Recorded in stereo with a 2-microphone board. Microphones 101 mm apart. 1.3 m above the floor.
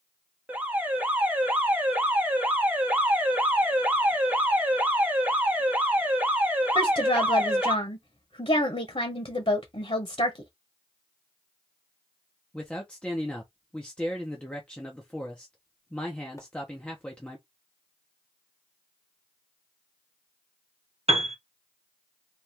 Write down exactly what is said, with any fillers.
First to draw blood was John, who gallantly climbed into the boat and held Starkey. Without standing up, we stared in the direction of the forest, my hand stopping halfway to my...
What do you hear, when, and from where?
0.5 s an alarm: 15° right (ahead or behind), 1.2 m
6.8 s a woman speaking: 65° left (ahead or behind), 1.2 m
12.5 s a man speaking: 10° left (ahead or behind), 0.9 m
16.4 s a splash: 30° left (ahead or behind), 1.5 m
21.1 s a piano: 70° right (ahead or behind), 1.1 m